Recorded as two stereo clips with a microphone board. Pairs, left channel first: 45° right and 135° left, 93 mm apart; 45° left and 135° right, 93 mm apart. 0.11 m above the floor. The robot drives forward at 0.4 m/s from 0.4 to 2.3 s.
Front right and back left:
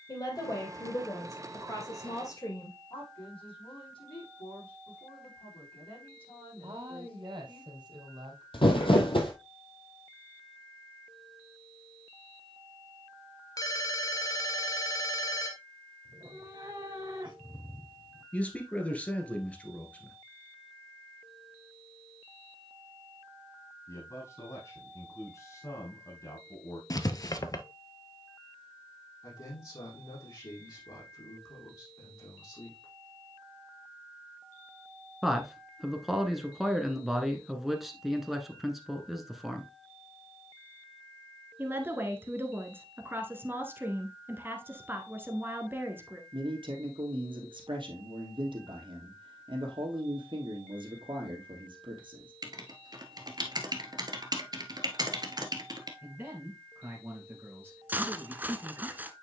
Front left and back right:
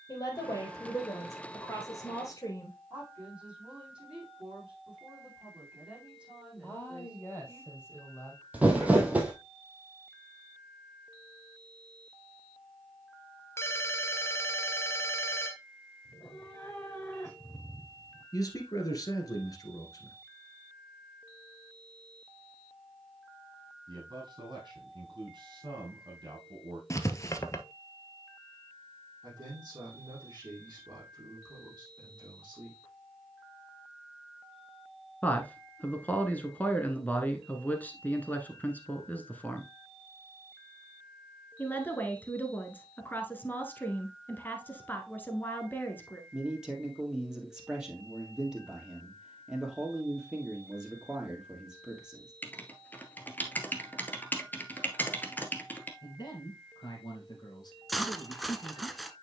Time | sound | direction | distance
0.1 | a woman speaking | straight ahead | 3.5 m
2.9 | a woman speaking | 55° right | 6 m
6.6 | a woman speaking | 110° left | 3 m
8.5 | crumpling | 60° right | 1.6 m
13.6 | a ringtone | 10° right | 0.9 m
16.1 | a cat meowing | 100° left | 2.5 m
18.3 | a man speaking | 25° left | 2.0 m
23.9 | a man speaking | 100° right | 3.5 m
26.9 | writing | 5° right | 0.7 m
29.2 | a man speaking | 85° right | 4 m
35.2 | a man speaking | 55° left | 1.1 m
41.6 | a woman speaking | 95° left | 1.5 m
46.3 | a man speaking | 145° left | 2.5 m
52.4 | writing | 110° left | 1.1 m
56.0 | a man speaking | 70° left | 2.5 m
57.9 | cutlery clinking | 135° left | 0.6 m